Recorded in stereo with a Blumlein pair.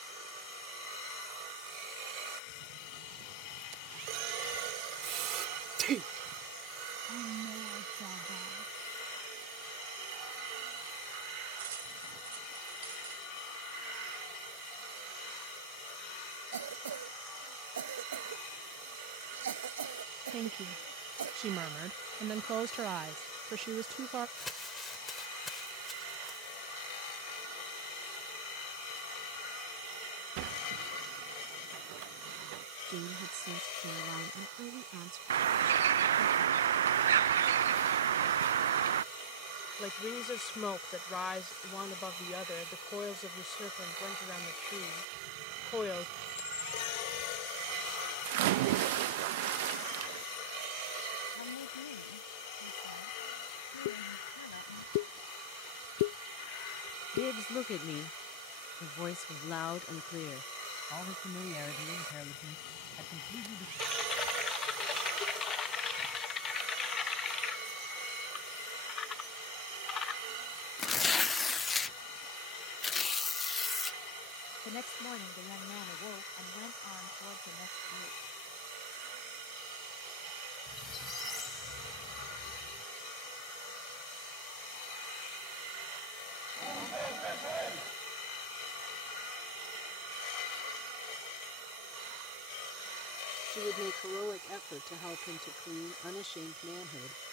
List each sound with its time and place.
5.0 s breathing: 25° right
7.1 s a woman speaking: 30° right
11.5 s cutlery clinking: 65° right
16.5 s a cough: 65° right
20.3 s a woman speaking: 30° right
24.4 s crumpling: 10° left
30.4 s a sliding door: 45° right
32.9 s a woman speaking: 40° right
35.3 s a bird: 65° right
39.8 s a woman speaking: 15° left
46.2 s a squeak: 65° left
48.2 s a splash: 50° right
51.4 s a woman speaking: 65° left
53.9 s a pop: 50° left
57.1 s a woman speaking: 35° left
60.9 s a man speaking: 20° left
63.8 s typing on a keyboard: 25° left
70.8 s tearing paper: 15° left
74.7 s a woman speaking: 40° left
80.7 s a squeak: 25° left
86.6 s a shout: 10° right
93.5 s a woman speaking: 5° left